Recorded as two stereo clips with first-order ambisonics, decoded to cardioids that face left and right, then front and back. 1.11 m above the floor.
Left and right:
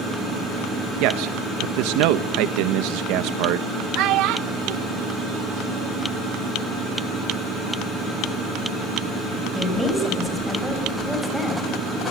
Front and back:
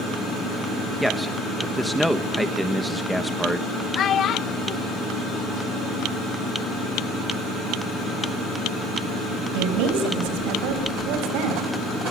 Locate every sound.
1.0 s a man speaking: 95° right, 1.0 m
4.0 s a child speaking: 60° right, 0.6 m
9.5 s a woman speaking: straight behind, 5 m